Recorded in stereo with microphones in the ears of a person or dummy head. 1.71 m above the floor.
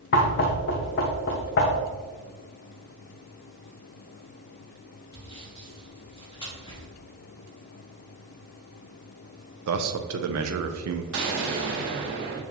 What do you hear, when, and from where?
0.1 s knocking: 45° left (ahead or behind), 0.8 m
5.1 s sawing: 25° left (ahead or behind), 2 m
9.7 s a man speaking: 75° right (ahead or behind), 0.8 m
11.1 s an explosion: 60° right (ahead or behind), 1.8 m